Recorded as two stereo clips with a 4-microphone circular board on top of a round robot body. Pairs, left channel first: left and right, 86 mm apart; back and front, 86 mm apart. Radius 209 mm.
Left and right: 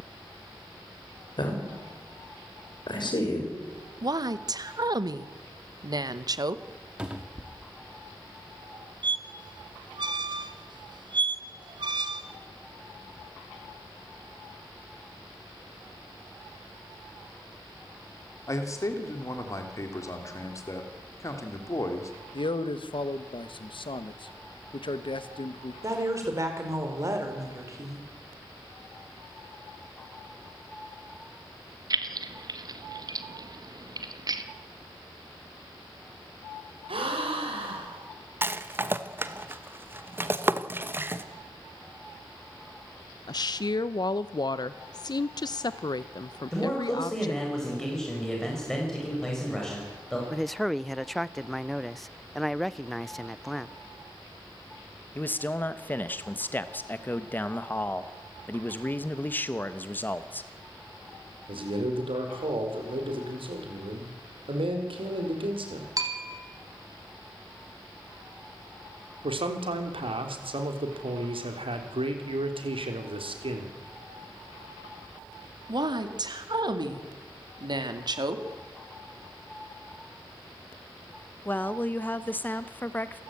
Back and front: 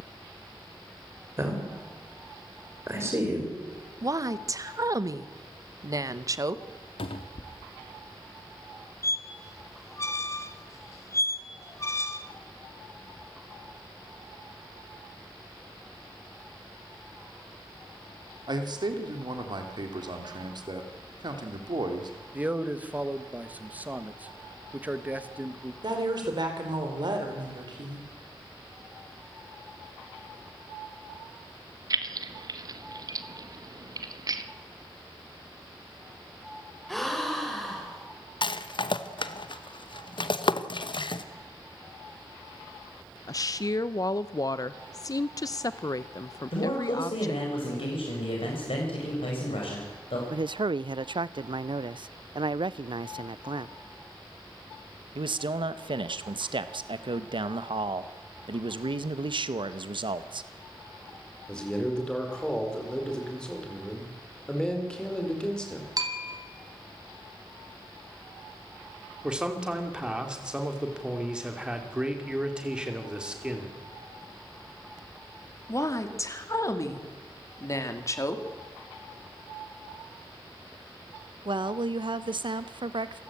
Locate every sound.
1.4 s a man speaking: 60° left, 5.5 m
4.0 s a woman speaking: 50° right, 1.2 m
7.0 s a cupboard door: 170° right, 0.8 m
9.0 s a squeak: 125° right, 1.3 m
18.5 s a man speaking: 35° left, 2.5 m
22.3 s a man speaking: 70° left, 1.3 m
25.8 s a woman speaking: 35° right, 4.5 m
31.9 s keys jangling: 45° right, 1.4 m
36.9 s a gasp: 95° right, 4 m
38.4 s a rattle: 155° right, 1.1 m
43.3 s a woman speaking: 130° left, 0.6 m
46.5 s a man speaking: 175° left, 5 m
50.3 s a man speaking: straight ahead, 0.7 m
55.1 s a man speaking: 20° left, 1.2 m
61.5 s a man speaking: 100° right, 4.5 m
66.0 s a bell: 45° right, 3.5 m
69.2 s a man speaking: 80° right, 3 m
75.7 s a woman speaking: 125° right, 2.5 m
81.5 s a woman speaking: 20° left, 1.2 m